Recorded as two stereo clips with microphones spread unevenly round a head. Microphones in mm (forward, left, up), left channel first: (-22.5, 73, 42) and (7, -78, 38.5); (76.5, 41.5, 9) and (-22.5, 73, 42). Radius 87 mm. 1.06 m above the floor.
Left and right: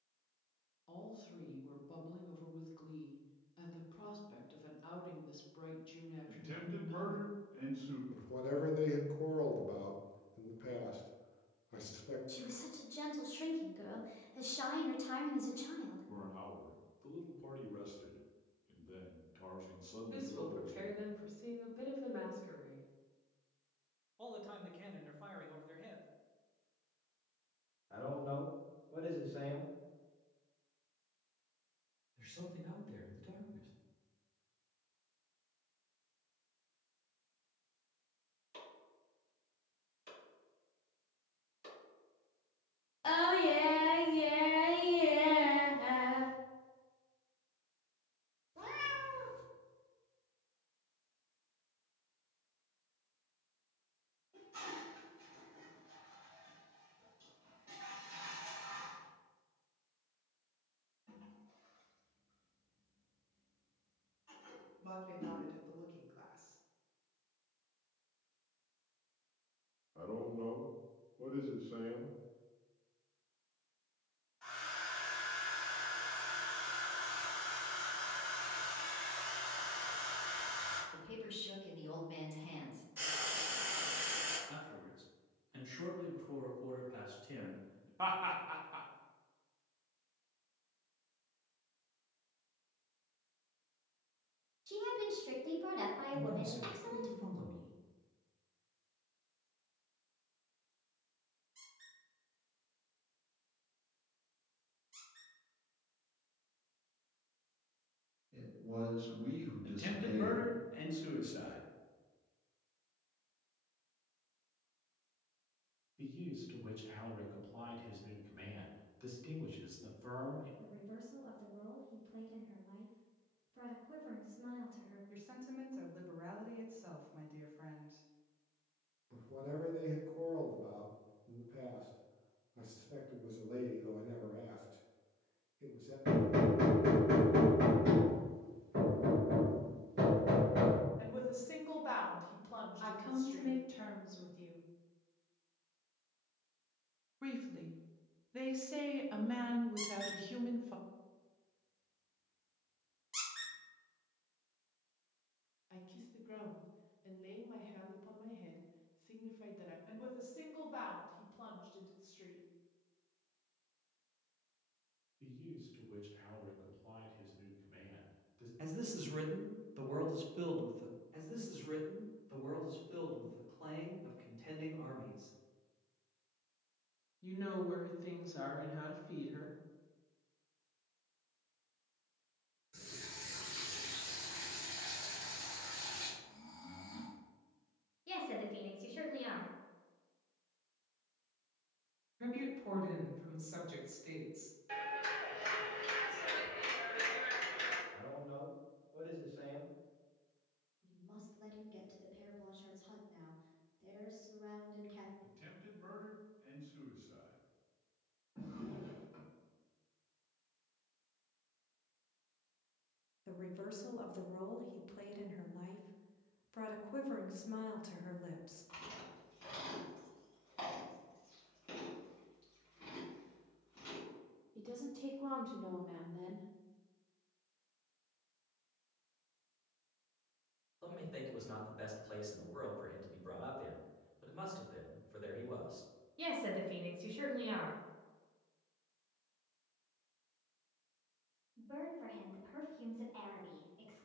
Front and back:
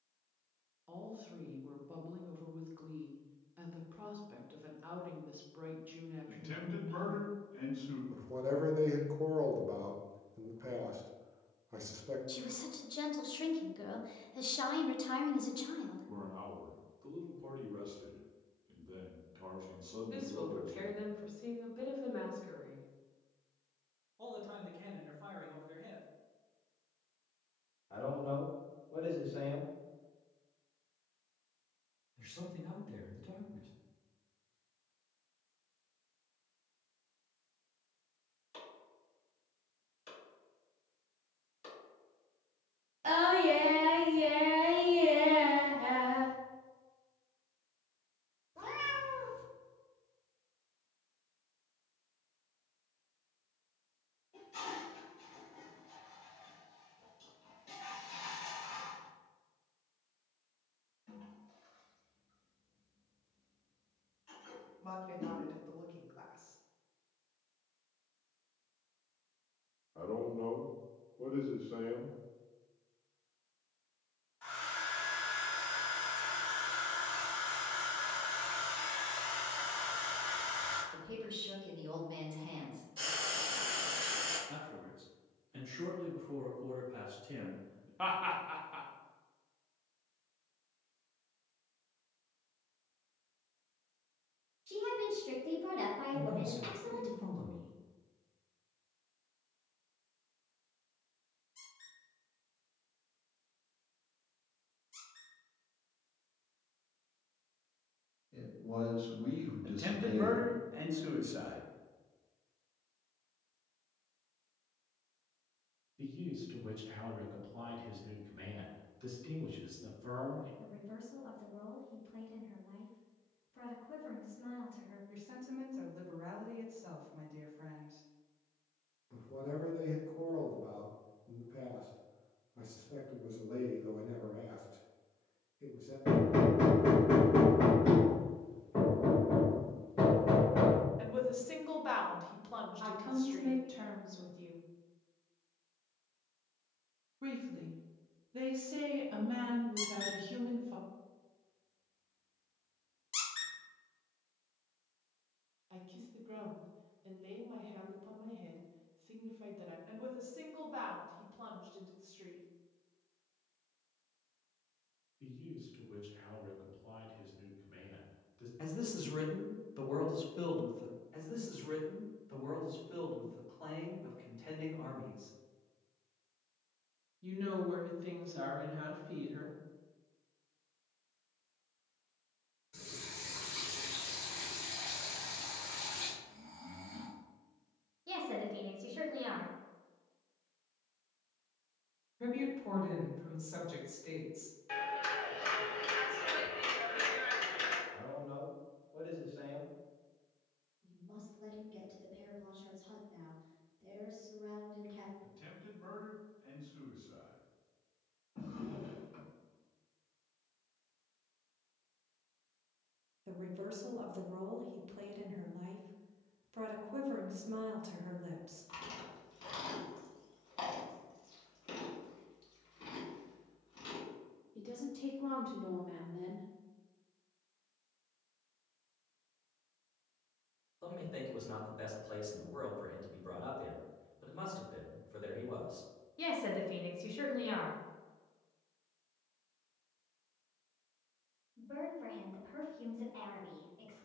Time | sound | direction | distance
0.9 | a woman speaking | 75° left | 0.7 m
6.3 | a man speaking | 30° right | 1.1 m
8.1 | a man speaking | 95° left | 0.5 m
12.3 | a woman speaking | 25° left | 0.6 m
16.1 | a man speaking | 115° left | 1.0 m
20.1 | a woman speaking | 10° right | 1.3 m
24.2 | a man speaking | 145° right | 0.6 m
27.9 | a man speaking | 5° right | 1.4 m
32.2 | a man speaking | 35° right | 1.8 m
38.5 | chopping | 40° right | 1.9 m
43.0 | singing | 165° left | 0.6 m
48.5 | a cat meowing | 125° right | 1.4 m
54.3 | dishes clattering | straight ahead | 1.5 m
61.1 | a toilet flushing | 5° right | 1.6 m
64.8 | a woman speaking | 60° right | 1.5 m
70.0 | a man speaking | 45° right | 1.2 m
74.4 | a hair dryer | 15° left | 0.9 m
80.9 | a woman speaking | 115° left | 0.8 m
83.0 | frying | 150° right | 0.7 m
84.5 | a man speaking | 140° right | 1.4 m
88.0 | laughter | 85° right | 0.6 m
94.7 | a woman speaking | 145° right | 0.7 m
96.1 | a man speaking | 105° right | 0.9 m
101.5 | a squeak | 50° right | 1.9 m
108.3 | a man speaking | 35° right | 1.4 m
109.6 | a man speaking | 90° left | 0.7 m
116.0 | a man speaking | 150° right | 1.3 m
120.6 | a woman speaking | 30° right | 1.2 m
125.1 | a woman speaking | 155° right | 0.6 m
129.1 | a man speaking | 70° right | 0.7 m
136.1 | hammering | 85° right | 0.9 m
141.0 | a woman speaking | 40° left | 0.6 m
142.8 | a woman speaking | 110° left | 0.9 m
147.2 | a woman speaking | 160° right | 0.5 m
149.8 | a squeak | 10° left | 0.5 m
155.7 | a woman speaking | 130° left | 0.7 m
159.9 | a woman speaking | 145° left | 0.6 m
165.2 | a man speaking | 30° right | 1.5 m
168.6 | a man speaking | 45° right | 0.5 m
171.1 | a man speaking | 40° right | 1.7 m
177.2 | a woman speaking | 165° left | 0.6 m
182.7 | a running tap | 35° right | 1.6 m
186.2 | snoring | 165° left | 0.5 m
188.1 | a woman speaking | 100° left | 0.9 m
192.2 | a woman speaking | 75° right | 1.2 m
194.7 | a clap | 40° right | 1.7 m
197.9 | a man speaking | 35° right | 1.6 m
200.8 | a woman speaking | 140° right | 1.5 m
205.2 | a man speaking | 40° right | 1.2 m
208.3 | a drawer | 5° right | 1.4 m
213.3 | a woman speaking | 140° left | 0.5 m
218.7 | chewing | 20° left | 1.3 m
224.6 | a woman speaking | 35° right | 1.3 m
230.8 | a man speaking | 15° left | 1.5 m
236.2 | a woman speaking | 30° right | 0.7 m
241.6 | a woman speaking | 130° right | 1.4 m